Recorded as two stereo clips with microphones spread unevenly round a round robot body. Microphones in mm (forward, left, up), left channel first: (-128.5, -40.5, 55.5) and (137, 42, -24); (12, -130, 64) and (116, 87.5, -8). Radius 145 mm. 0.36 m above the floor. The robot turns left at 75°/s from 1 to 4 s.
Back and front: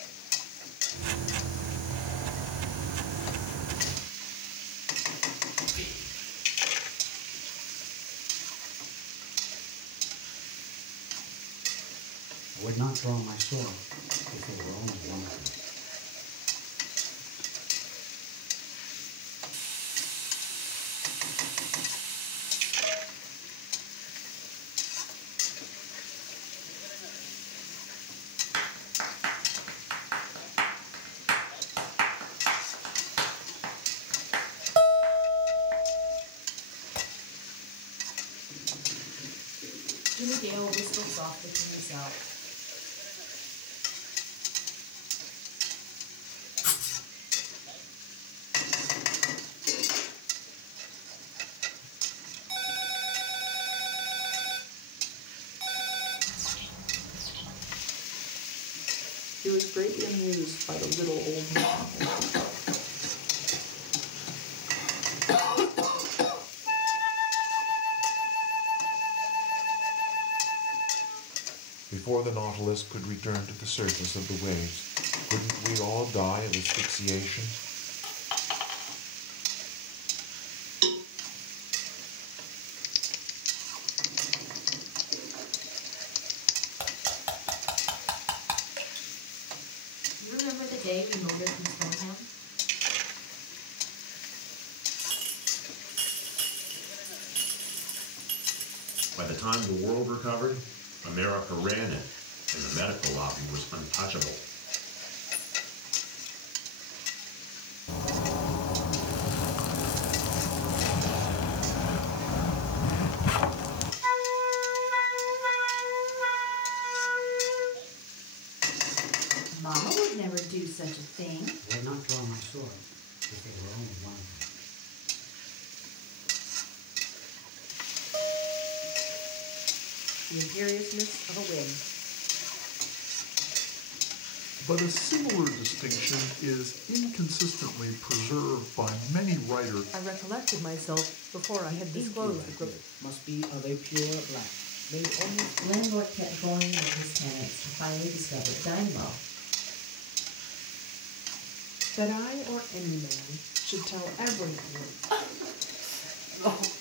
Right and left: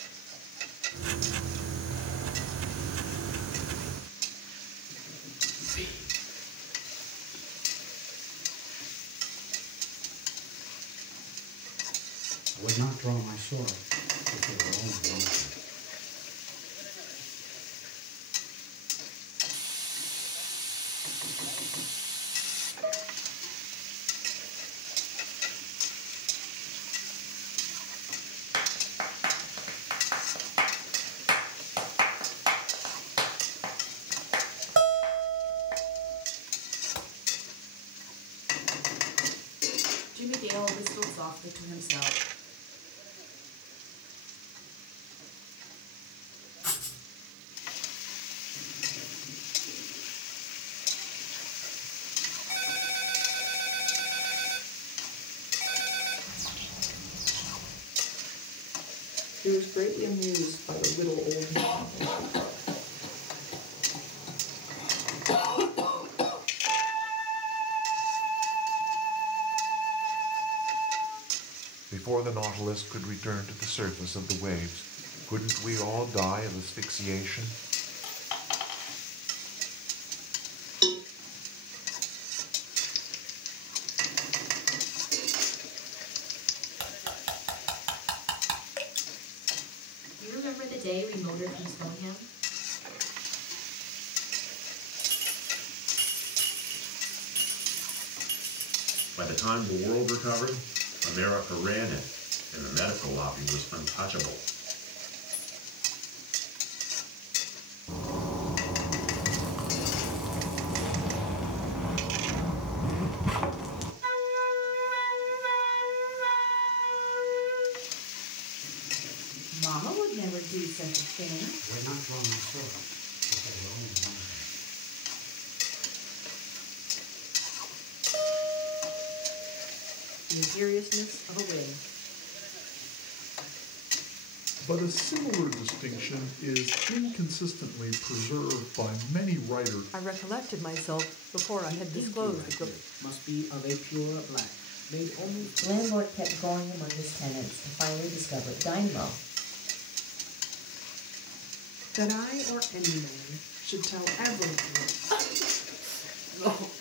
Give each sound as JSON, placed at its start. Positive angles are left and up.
{"t": 5.7, "sound": "whispering", "azimuth_deg": 35, "distance_m": 4.0}
{"t": 12.6, "sound": "a man speaking", "azimuth_deg": 55, "distance_m": 1.9}
{"t": 19.5, "sound": "frying", "azimuth_deg": -5, "distance_m": 1.4}
{"t": 22.8, "sound": "dishes clattering", "azimuth_deg": 45, "distance_m": 1.0}
{"t": 28.5, "sound": "a clap", "azimuth_deg": 0, "distance_m": 1.8}
{"t": 34.8, "sound": "a guitar", "azimuth_deg": 35, "distance_m": 4.0}
{"t": 37.0, "sound": "a gunshot", "azimuth_deg": -100, "distance_m": 1.2}
{"t": 40.1, "sound": "a woman speaking", "azimuth_deg": 80, "distance_m": 2.5}
{"t": 46.6, "sound": "writing", "azimuth_deg": 150, "distance_m": 2.5}
{"t": 52.5, "sound": "a ringtone", "azimuth_deg": -10, "distance_m": 1.7}
{"t": 56.3, "sound": "a bird", "azimuth_deg": 30, "distance_m": 2.5}
{"t": 59.4, "sound": "a woman speaking", "azimuth_deg": -50, "distance_m": 1.5}
{"t": 61.5, "sound": "a cough", "azimuth_deg": 170, "distance_m": 0.8}
{"t": 66.7, "sound": "a flute", "azimuth_deg": 150, "distance_m": 0.8}
{"t": 71.9, "sound": "a man speaking", "azimuth_deg": 120, "distance_m": 1.0}
{"t": 78.0, "sound": "a dropped coin", "azimuth_deg": -140, "distance_m": 1.5}
{"t": 80.8, "sound": "a cowbell", "azimuth_deg": -10, "distance_m": 0.6}
{"t": 82.8, "sound": "typing on a keyboard", "azimuth_deg": -170, "distance_m": 0.8}
{"t": 86.8, "sound": "cutlery clinking", "azimuth_deg": 95, "distance_m": 1.7}
{"t": 88.8, "sound": "dripping", "azimuth_deg": -25, "distance_m": 2.0}
{"t": 90.2, "sound": "a woman speaking", "azimuth_deg": 35, "distance_m": 4.0}
{"t": 95.0, "sound": "a clink", "azimuth_deg": 35, "distance_m": 1.6}
{"t": 99.2, "sound": "a man speaking", "azimuth_deg": 40, "distance_m": 3.5}
{"t": 105.3, "sound": "keys jangling", "azimuth_deg": -120, "distance_m": 1.4}
{"t": 107.9, "sound": "a zipper", "azimuth_deg": 155, "distance_m": 0.7}
{"t": 114.0, "sound": "a flute", "azimuth_deg": 40, "distance_m": 2.5}
{"t": 119.5, "sound": "a woman speaking", "azimuth_deg": 160, "distance_m": 1.7}
{"t": 121.6, "sound": "a man speaking", "azimuth_deg": 60, "distance_m": 2.5}
{"t": 128.1, "sound": "a guitar", "azimuth_deg": 20, "distance_m": 1.9}
{"t": 130.3, "sound": "a woman speaking", "azimuth_deg": -115, "distance_m": 1.1}
{"t": 134.6, "sound": "a man speaking", "azimuth_deg": -175, "distance_m": 1.0}
{"t": 139.9, "sound": "a woman speaking", "azimuth_deg": 0, "distance_m": 0.8}
{"t": 141.7, "sound": "a man speaking", "azimuth_deg": -90, "distance_m": 1.0}
{"t": 145.6, "sound": "a woman speaking", "azimuth_deg": -25, "distance_m": 2.0}
{"t": 152.0, "sound": "a woman speaking", "azimuth_deg": -80, "distance_m": 1.1}
{"t": 155.1, "sound": "crying", "azimuth_deg": 35, "distance_m": 3.0}